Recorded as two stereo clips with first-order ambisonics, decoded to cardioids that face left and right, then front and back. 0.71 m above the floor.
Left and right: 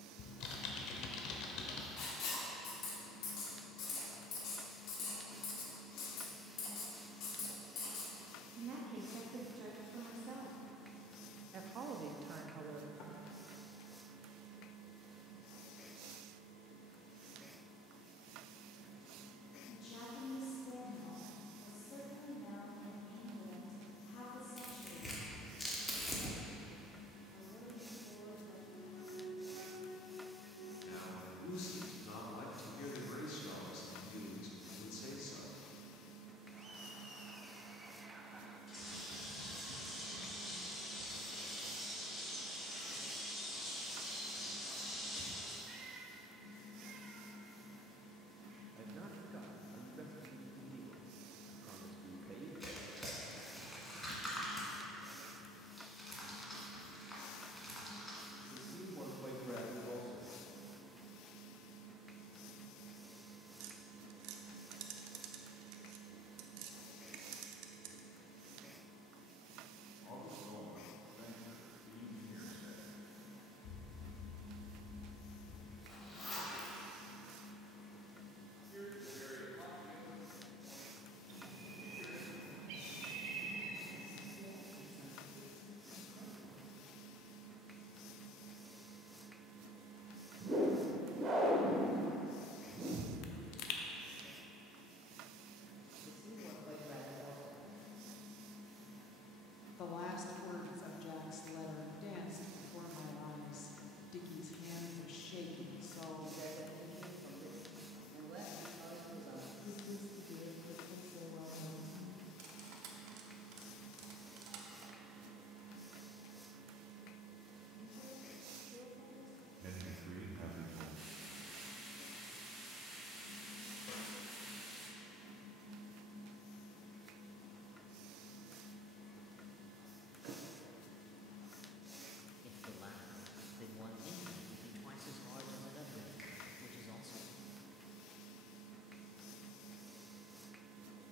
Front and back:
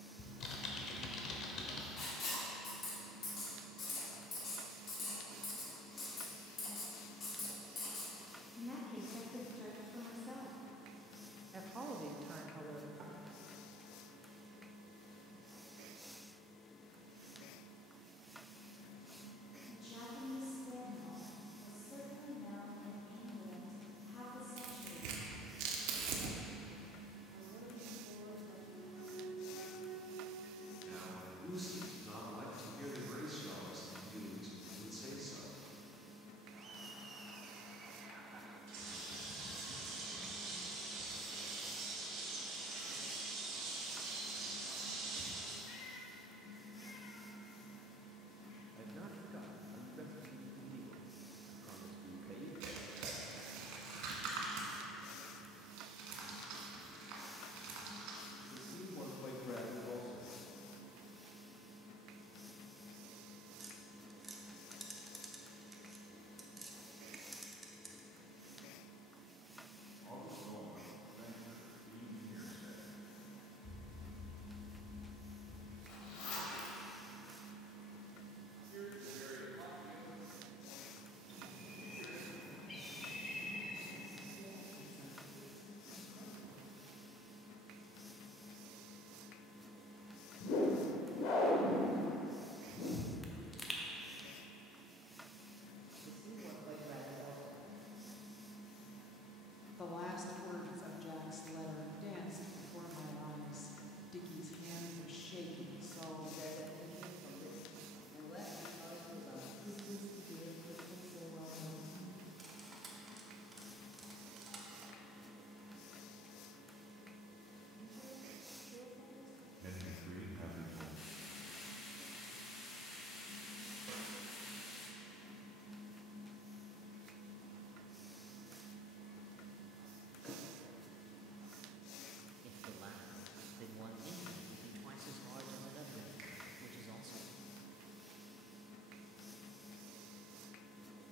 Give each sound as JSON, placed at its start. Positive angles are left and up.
{"t": 0.2, "sound": "typing on a keyboard", "azimuth_deg": 55, "distance_m": 0.8}
{"t": 2.0, "sound": "writing", "azimuth_deg": 60, "distance_m": 1.4}
{"t": 8.6, "sound": "a woman speaking", "azimuth_deg": -80, "distance_m": 0.7}
{"t": 11.5, "sound": "a woman speaking", "azimuth_deg": -110, "distance_m": 0.5}
{"t": 13.0, "sound": "knocking", "azimuth_deg": 125, "distance_m": 0.9}
{"t": 19.7, "sound": "a woman speaking", "azimuth_deg": 60, "distance_m": 1.0}
{"t": 24.6, "sound": "tearing paper", "azimuth_deg": 170, "distance_m": 1.0}
{"t": 27.3, "sound": "a woman speaking", "azimuth_deg": 170, "distance_m": 1.1}
{"t": 28.7, "sound": "a flute", "azimuth_deg": -75, "distance_m": 2.5}
{"t": 30.9, "sound": "a man speaking", "azimuth_deg": 95, "distance_m": 1.5}
{"t": 36.5, "sound": "laughter", "azimuth_deg": -155, "distance_m": 0.6}
{"t": 38.7, "sound": "a bird", "azimuth_deg": 160, "distance_m": 1.7}
{"t": 45.6, "sound": "a cat meowing", "azimuth_deg": -30, "distance_m": 0.8}
{"t": 48.7, "sound": "a man speaking", "azimuth_deg": -130, "distance_m": 0.5}
{"t": 52.6, "sound": "tearing paper", "azimuth_deg": 175, "distance_m": 1.5}
{"t": 58.4, "sound": "a man speaking", "azimuth_deg": -10, "distance_m": 0.8}
{"t": 63.6, "sound": "tapping", "azimuth_deg": -100, "distance_m": 0.6}
{"t": 70.0, "sound": "a man speaking", "azimuth_deg": 105, "distance_m": 1.4}
{"t": 73.6, "sound": "an explosion", "azimuth_deg": 65, "distance_m": 0.6}
{"t": 75.9, "sound": "a zipper", "azimuth_deg": 15, "distance_m": 1.5}
{"t": 78.7, "sound": "a woman speaking", "azimuth_deg": 175, "distance_m": 1.7}
{"t": 81.3, "sound": "a bird", "azimuth_deg": -80, "distance_m": 0.8}
{"t": 84.4, "sound": "a woman speaking", "azimuth_deg": -120, "distance_m": 1.3}
{"t": 90.4, "sound": "a whoosh", "azimuth_deg": -30, "distance_m": 1.1}
{"t": 93.2, "sound": "a pop", "azimuth_deg": 85, "distance_m": 0.7}
{"t": 96.0, "sound": "a man speaking", "azimuth_deg": 165, "distance_m": 0.8}
{"t": 99.8, "sound": "a woman speaking", "azimuth_deg": 60, "distance_m": 0.8}
{"t": 106.2, "sound": "a man speaking", "azimuth_deg": -70, "distance_m": 1.1}
{"t": 109.7, "sound": "a woman speaking", "azimuth_deg": 85, "distance_m": 0.6}
{"t": 112.4, "sound": "cutlery clinking", "azimuth_deg": -110, "distance_m": 0.7}
{"t": 117.8, "sound": "a woman speaking", "azimuth_deg": 160, "distance_m": 0.7}
{"t": 119.6, "sound": "a man speaking", "azimuth_deg": -125, "distance_m": 0.7}
{"t": 121.0, "sound": "frying", "azimuth_deg": -5, "distance_m": 2.0}
{"t": 123.9, "sound": "a snare drum", "azimuth_deg": 130, "distance_m": 0.7}
{"t": 130.2, "sound": "a thud", "azimuth_deg": -95, "distance_m": 0.9}
{"t": 132.4, "sound": "a man speaking", "azimuth_deg": 160, "distance_m": 0.7}
{"t": 136.2, "sound": "a finger snap", "azimuth_deg": 160, "distance_m": 1.3}